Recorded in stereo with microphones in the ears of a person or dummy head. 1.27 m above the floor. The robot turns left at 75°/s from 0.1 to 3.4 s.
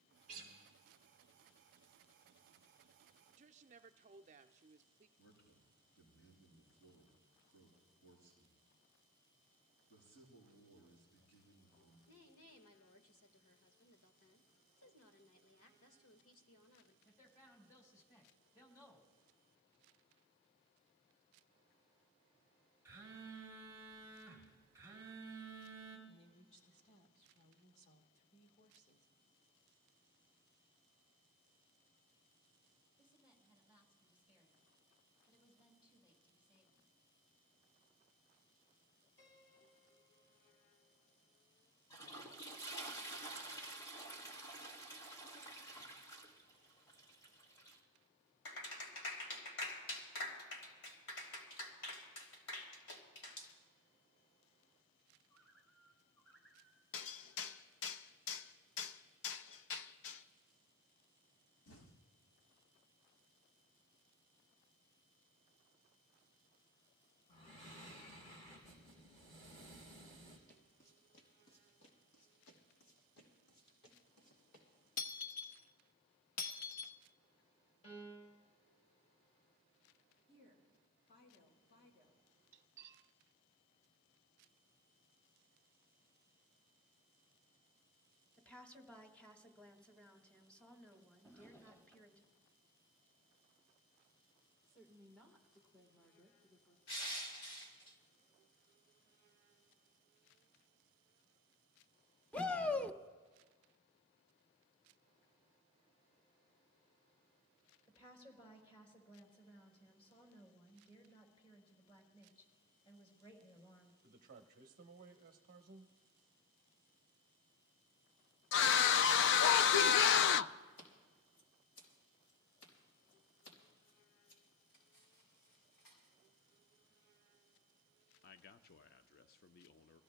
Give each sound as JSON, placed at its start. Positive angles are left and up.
{"t": 0.3, "sound": "a guitar", "side_deg": -45, "distance_m": 4.5}
{"t": 3.3, "sound": "a woman speaking", "side_deg": -35, "distance_m": 0.6}
{"t": 5.2, "sound": "a man speaking", "side_deg": 60, "distance_m": 6.5}
{"t": 12.1, "sound": "a woman speaking", "side_deg": 80, "distance_m": 1.7}
{"t": 17.1, "sound": "a man speaking", "side_deg": 25, "distance_m": 4.0}
{"t": 22.9, "sound": "a phone buzzing", "side_deg": -15, "distance_m": 2.5}
{"t": 26.1, "sound": "a woman speaking", "side_deg": 30, "distance_m": 1.5}
{"t": 33.0, "sound": "a woman speaking", "side_deg": 35, "distance_m": 5.5}
{"t": 39.2, "sound": "a piano", "side_deg": 55, "distance_m": 3.5}
{"t": 41.9, "sound": "a toilet flushing", "side_deg": 20, "distance_m": 1.9}
{"t": 48.5, "sound": "a clap", "side_deg": 75, "distance_m": 3.0}
{"t": 55.3, "sound": "a bird", "side_deg": 5, "distance_m": 2.0}
{"t": 56.9, "sound": "hammering", "side_deg": 75, "distance_m": 0.6}
{"t": 61.7, "sound": "an explosion", "side_deg": 85, "distance_m": 1.2}
{"t": 67.3, "sound": "breathing", "side_deg": 35, "distance_m": 4.0}
{"t": 70.5, "sound": "footsteps", "side_deg": 10, "distance_m": 1.5}
{"t": 75.0, "sound": "breaking glass", "side_deg": 55, "distance_m": 0.9}
{"t": 77.8, "sound": "a piano", "side_deg": 40, "distance_m": 4.0}
{"t": 80.3, "sound": "a woman speaking", "side_deg": 60, "distance_m": 4.5}
{"t": 82.5, "sound": "cutlery clinking", "side_deg": -15, "distance_m": 0.6}
{"t": 88.4, "sound": "a woman speaking", "side_deg": 10, "distance_m": 1.8}
{"t": 91.2, "sound": "a drawer", "side_deg": 25, "distance_m": 2.5}
{"t": 94.7, "sound": "a woman speaking", "side_deg": 0, "distance_m": 1.4}
{"t": 96.9, "sound": "crushing", "side_deg": 60, "distance_m": 1.6}
{"t": 102.3, "sound": "a shout", "side_deg": 15, "distance_m": 0.8}
{"t": 107.9, "sound": "a woman speaking", "side_deg": 35, "distance_m": 4.0}
{"t": 114.0, "sound": "a man speaking", "side_deg": -45, "distance_m": 1.0}
{"t": 118.5, "sound": "a scream", "side_deg": 65, "distance_m": 0.5}
{"t": 120.8, "sound": "scissors", "side_deg": 70, "distance_m": 4.5}
{"t": 124.7, "sound": "cutlery clinking", "side_deg": 85, "distance_m": 6.0}
{"t": 128.2, "sound": "a man speaking", "side_deg": 50, "distance_m": 0.6}